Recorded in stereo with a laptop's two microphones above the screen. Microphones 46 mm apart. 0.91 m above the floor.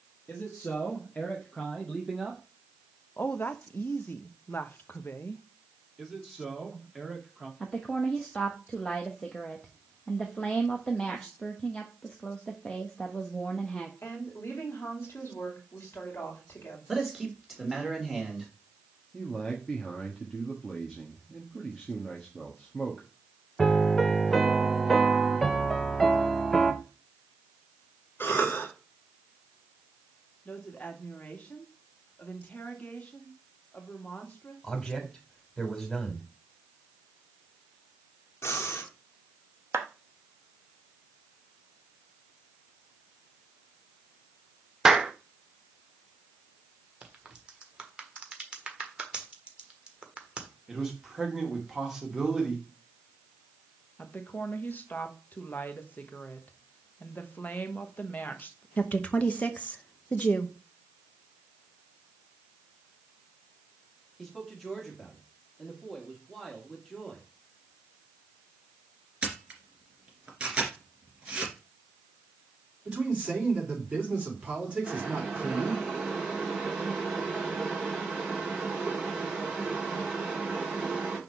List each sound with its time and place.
0.3 s a man speaking: 50° left (ahead or behind), 1.3 m; by 2.4 s 15° right (ahead or behind), 0.7 m
3.2 s a woman speaking: 45° left (ahead or behind), 0.6 m
6.0 s a man speaking: 5° right (ahead or behind), 2.5 m
7.6 s a woman speaking: 20° left (ahead or behind), 0.9 m
14.0 s a woman speaking: 65° left (ahead or behind), 2.5 m
16.9 s a man speaking: 5° right (ahead or behind), 1.6 m
19.1 s a man speaking: 10° left (ahead or behind), 1.2 m
23.6 s a piano: 5° left (ahead or behind), 0.6 m
28.2 s a cough: 55° left (ahead or behind), 1.9 m
30.4 s a woman speaking: 35° left (ahead or behind), 1.9 m
34.6 s a man speaking: 15° left (ahead or behind), 3 m
38.4 s breathing: 80° left, 1.1 m
39.7 s a clap: 70° right (ahead or behind), 0.9 m
44.9 s a clap: 10° right (ahead or behind), 0.7 m
47.0 s a crack: 20° right (ahead or behind), 1.4 m
50.7 s a man speaking: 15° right (ahead or behind), 1.3 m
54.0 s a woman speaking: 40° left (ahead or behind), 1.0 m
58.8 s a woman speaking: 35° left (ahead or behind), 0.7 m
64.2 s a man speaking: 5° left (ahead or behind), 1.7 m
69.2 s a camera shutter: 25° right (ahead or behind), 2 m
72.8 s a man speaking: 25° right (ahead or behind), 3.5 m
74.9 s boiling: 20° right (ahead or behind), 3 m